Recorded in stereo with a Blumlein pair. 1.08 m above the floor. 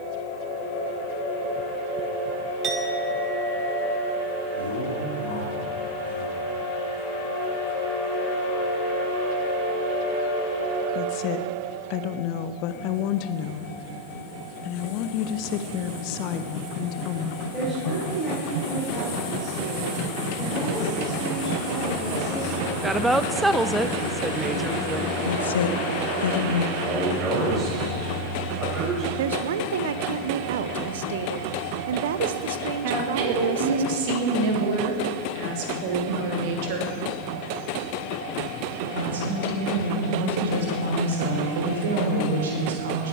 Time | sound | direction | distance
2.6 | a clink | 25° right | 1.7 m
4.6 | a man speaking | 65° left | 3 m
10.9 | a woman speaking | 40° left | 0.8 m
17.5 | a woman speaking | straight ahead | 6 m
22.8 | a woman speaking | 5° right | 0.7 m
25.3 | a woman speaking | 65° left | 0.7 m
26.8 | a man speaking | 25° right | 7 m
29.2 | a woman speaking | 60° right | 0.8 m
32.8 | a woman speaking | 50° right | 2.5 m
38.8 | a woman speaking | 60° right | 4.5 m